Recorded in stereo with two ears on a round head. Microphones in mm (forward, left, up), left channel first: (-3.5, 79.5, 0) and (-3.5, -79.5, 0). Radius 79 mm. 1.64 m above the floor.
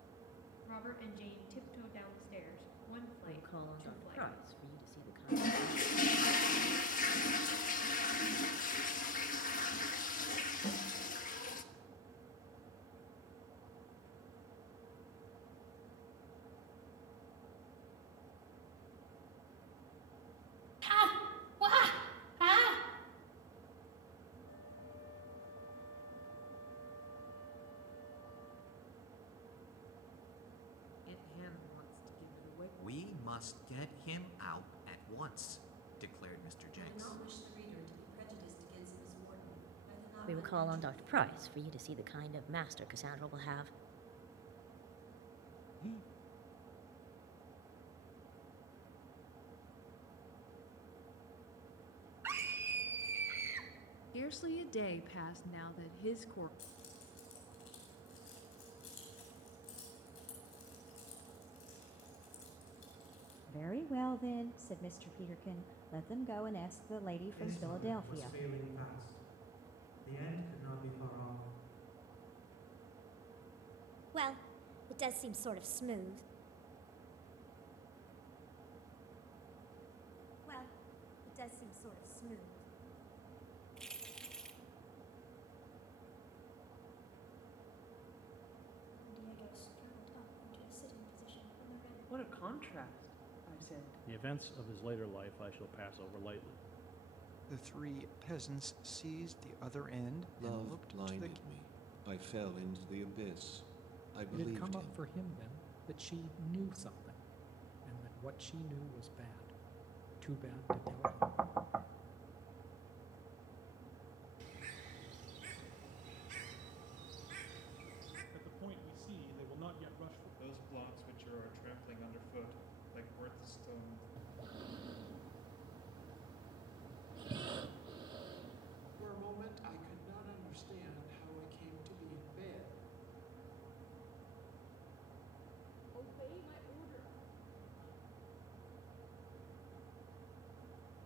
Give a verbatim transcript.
Robert and Jane tiptoed down the stairs. One flight, two flights. Prize for you to see the We must get him out at once, declared Mister Jenks. I do not wish the reader to be prejudiced against Miss Morton. We will call on Doctor Price for you to see the kind of master Cassandra will have. Hmm. Scarcely a day passed now that his corpse... Very well, then, said Mister Peterkin. Let them go and ask the lady from His Philadelphia. Was failing fast. The end could not be far off. Well, it does seem sort of smooth. Well, it does seem sort of smooth. Diego scrambled up into a sitting position from the red. What a contrast. The events of his later life I shall pass over lightly. The three peasants seized the other end. Love blinded me. I fell into the abyss. I believed it had come him. up for him then that she knew something, and that what she knew was bad. Too bad to tell him. At the point we see, they will not yet rush for those blocks which are trampling underfoot. Like worth the stone. For a moment, I could not understand how I came to be in bed. Obey my order.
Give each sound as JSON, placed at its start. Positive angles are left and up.
{"t": 0.7, "sound": "a woman speaking", "side_deg": 45, "distance_m": 2.5}
{"t": 3.3, "sound": "a woman speaking", "side_deg": 60, "distance_m": 1.7}
{"t": 5.3, "sound": "a toilet flushing", "side_deg": 45, "distance_m": 1.5}
{"t": 10.6, "sound": "a snare drum", "side_deg": 40, "distance_m": 1.7}
{"t": 20.8, "sound": "a scream", "side_deg": -30, "distance_m": 4.0}
{"t": 24.4, "sound": "a flute", "side_deg": 85, "distance_m": 7.0}
{"t": 31.1, "sound": "a woman speaking", "side_deg": 75, "distance_m": 2.0}
{"t": 32.8, "sound": "a man speaking", "side_deg": 80, "distance_m": 1.2}
{"t": 36.8, "sound": "a woman speaking", "side_deg": -85, "distance_m": 7.5}
{"t": 40.3, "sound": "a woman speaking", "side_deg": -60, "distance_m": 1.0}
{"t": 45.8, "sound": "breathing", "side_deg": 30, "distance_m": 0.8}
{"t": 52.2, "sound": "a scream", "side_deg": -15, "distance_m": 0.8}
{"t": 54.1, "sound": "a woman speaking", "side_deg": 65, "distance_m": 0.9}
{"t": 56.6, "sound": "keys jangling", "side_deg": 80, "distance_m": 8.5}
{"t": 63.5, "sound": "a woman speaking", "side_deg": 10, "distance_m": 0.7}
{"t": 67.4, "sound": "a man speaking", "side_deg": 80, "distance_m": 6.5}
{"t": 74.1, "sound": "a woman speaking", "side_deg": -30, "distance_m": 1.1}
{"t": 80.5, "sound": "a woman speaking", "side_deg": 15, "distance_m": 2.0}
{"t": 83.8, "sound": "keys jangling", "side_deg": 5, "distance_m": 2.0}
{"t": 89.0, "sound": "a woman speaking", "side_deg": 30, "distance_m": 4.0}
{"t": 92.1, "sound": "a woman speaking", "side_deg": 10, "distance_m": 2.5}
{"t": 94.1, "sound": "a man speaking", "side_deg": 10, "distance_m": 0.5}
{"t": 97.5, "sound": "a man speaking", "side_deg": 5, "distance_m": 0.5}
{"t": 100.4, "sound": "a man speaking", "side_deg": -30, "distance_m": 1.5}
{"t": 104.3, "sound": "a man speaking", "side_deg": -5, "distance_m": 1.1}
{"t": 110.7, "sound": "knocking", "side_deg": -5, "distance_m": 0.7}
{"t": 114.4, "sound": "a bird", "side_deg": -40, "distance_m": 1.8}
{"t": 118.3, "sound": "a man speaking", "side_deg": -75, "distance_m": 1.5}
{"t": 120.4, "sound": "a man speaking", "side_deg": 50, "distance_m": 3.0}
{"t": 124.2, "sound": "breathing", "side_deg": -25, "distance_m": 1.8}
{"t": 129.0, "sound": "a woman speaking", "side_deg": -55, "distance_m": 4.5}
{"t": 135.9, "sound": "a woman speaking", "side_deg": 25, "distance_m": 1.4}